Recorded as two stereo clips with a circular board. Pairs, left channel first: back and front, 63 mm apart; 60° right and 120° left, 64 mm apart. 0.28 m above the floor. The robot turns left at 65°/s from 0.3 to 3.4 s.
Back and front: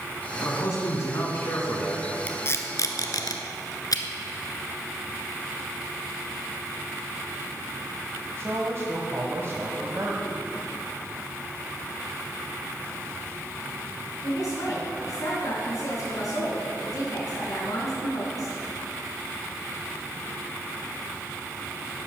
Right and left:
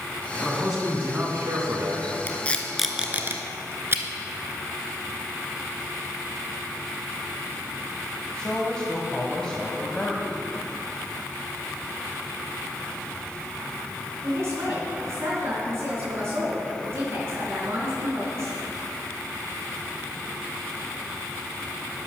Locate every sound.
0.4 s a man speaking: 135° right, 2.5 m; by 2.0 s 120° left, 2.5 m
2.3 s tape being pulled: 115° right, 1.1 m; by 4.0 s 170° left, 1.1 m
8.4 s a man speaking: 10° left, 1.4 m
14.2 s a man speaking: 160° left, 3.5 m